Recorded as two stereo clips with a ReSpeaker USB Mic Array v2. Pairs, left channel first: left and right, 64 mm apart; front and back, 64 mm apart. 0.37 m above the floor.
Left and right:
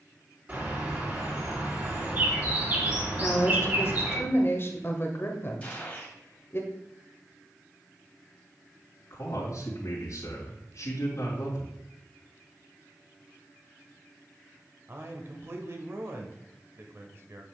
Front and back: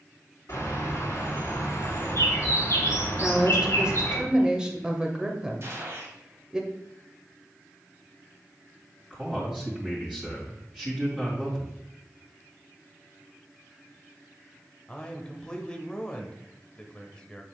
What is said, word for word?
Now, as to this determination of Agrippa, it Cause, it may be said, she did not love him. I am completely ruined, declared the Scarecrow.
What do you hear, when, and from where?
0.5 s a bird: 35° right, 4 m
3.2 s a woman speaking: 110° left, 1.5 m
5.6 s a gunshot: 155° left, 2.5 m
9.1 s a man speaking: 110° left, 2.5 m
14.9 s a man speaking: 70° right, 1.2 m